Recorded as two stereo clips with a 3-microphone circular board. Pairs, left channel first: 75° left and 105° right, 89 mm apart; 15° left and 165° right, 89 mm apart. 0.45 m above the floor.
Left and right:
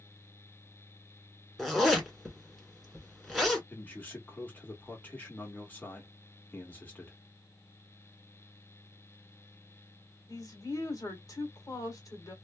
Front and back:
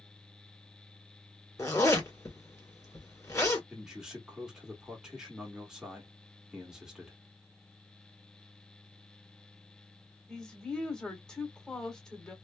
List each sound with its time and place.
1.6 s a zipper: 20° right, 1.6 m
3.7 s a man speaking: 120° left, 1.1 m
10.3 s a woman speaking: 95° left, 1.3 m